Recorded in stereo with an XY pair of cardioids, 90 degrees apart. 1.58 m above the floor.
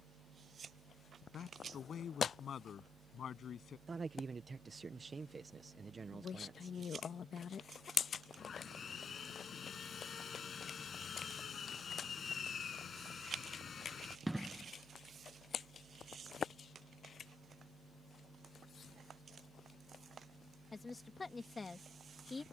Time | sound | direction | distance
1.3 | a man speaking | 60° left | ?
3.9 | a man speaking | 35° right | ?
6.1 | a woman speaking | 55° left | ?
8.4 | sawing | 50° left | ?
14.3 | an explosion | 10° right | ?
20.7 | a woman speaking | 30° left | ?